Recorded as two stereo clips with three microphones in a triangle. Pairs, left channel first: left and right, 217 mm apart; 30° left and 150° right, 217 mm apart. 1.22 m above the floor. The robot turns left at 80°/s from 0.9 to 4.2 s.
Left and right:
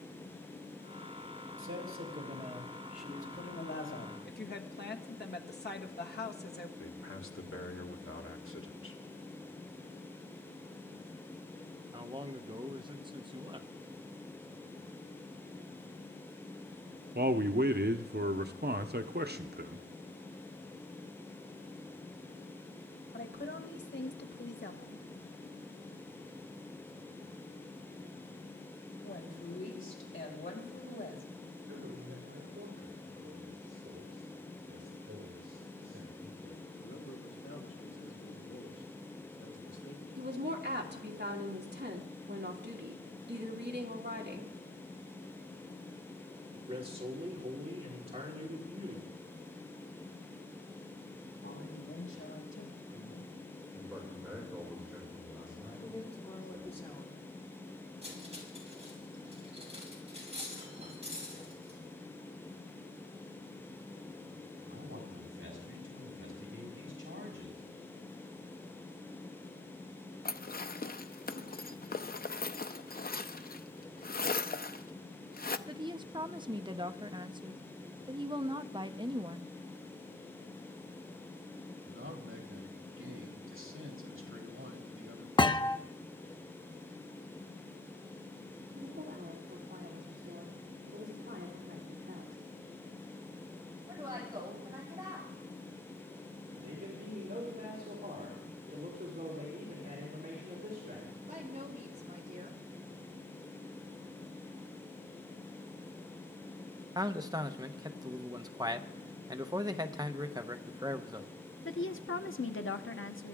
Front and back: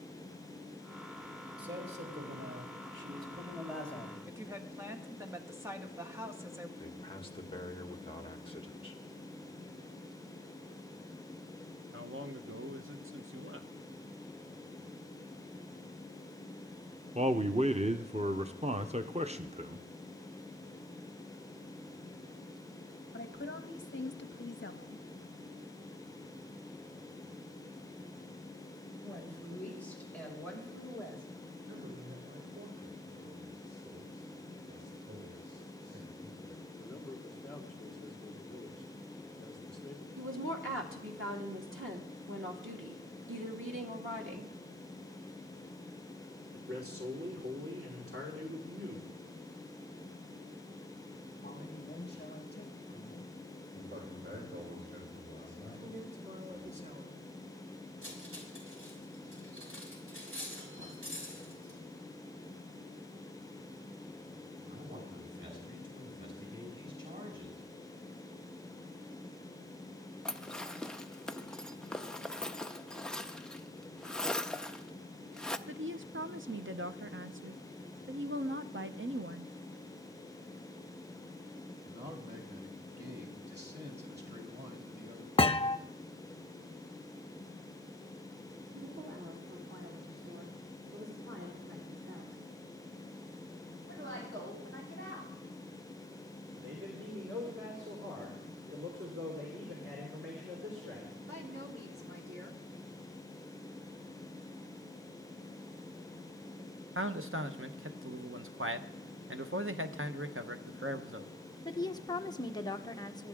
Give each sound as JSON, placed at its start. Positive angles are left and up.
{"t": 1.6, "sound": "a man speaking", "azimuth_deg": -65, "distance_m": 3.5}
{"t": 4.2, "sound": "a woman speaking", "azimuth_deg": 130, "distance_m": 1.5}
{"t": 6.8, "sound": "a man speaking", "azimuth_deg": 95, "distance_m": 1.8}
{"t": 11.9, "sound": "a man speaking", "azimuth_deg": -160, "distance_m": 1.1}
{"t": 17.1, "sound": "a man speaking", "azimuth_deg": -100, "distance_m": 0.7}
{"t": 23.1, "sound": "a woman speaking", "azimuth_deg": 60, "distance_m": 1.1}
{"t": 29.0, "sound": "a woman speaking", "azimuth_deg": 115, "distance_m": 5.5}
{"t": 31.6, "sound": "a man speaking", "azimuth_deg": -125, "distance_m": 5.5}
{"t": 36.8, "sound": "a man speaking", "azimuth_deg": 115, "distance_m": 2.5}
{"t": 40.2, "sound": "a woman speaking", "azimuth_deg": -130, "distance_m": 2.5}
{"t": 46.5, "sound": "a man speaking", "azimuth_deg": -155, "distance_m": 4.0}
{"t": 51.4, "sound": "a man speaking", "azimuth_deg": 70, "distance_m": 6.5}
{"t": 53.7, "sound": "a man speaking", "azimuth_deg": -175, "distance_m": 6.0}
{"t": 55.7, "sound": "a man speaking", "azimuth_deg": 155, "distance_m": 3.5}
{"t": 58.0, "sound": "cutlery clinking", "azimuth_deg": -150, "distance_m": 5.5}
{"t": 64.7, "sound": "a man speaking", "azimuth_deg": -115, "distance_m": 6.5}
{"t": 70.2, "sound": "dishes clattering", "azimuth_deg": 115, "distance_m": 0.6}
{"t": 75.7, "sound": "a woman speaking", "azimuth_deg": -160, "distance_m": 0.7}
{"t": 81.9, "sound": "a man speaking", "azimuth_deg": -110, "distance_m": 3.0}
{"t": 85.4, "sound": "a thud", "azimuth_deg": 55, "distance_m": 0.6}
{"t": 88.7, "sound": "a woman speaking", "azimuth_deg": -130, "distance_m": 3.0}
{"t": 93.9, "sound": "a woman speaking", "azimuth_deg": -165, "distance_m": 9.5}
{"t": 96.5, "sound": "a man speaking", "azimuth_deg": -140, "distance_m": 4.0}
{"t": 101.3, "sound": "a woman speaking", "azimuth_deg": -145, "distance_m": 3.0}
{"t": 107.0, "sound": "a man speaking", "azimuth_deg": -165, "distance_m": 0.9}
{"t": 111.7, "sound": "a woman speaking", "azimuth_deg": 100, "distance_m": 1.0}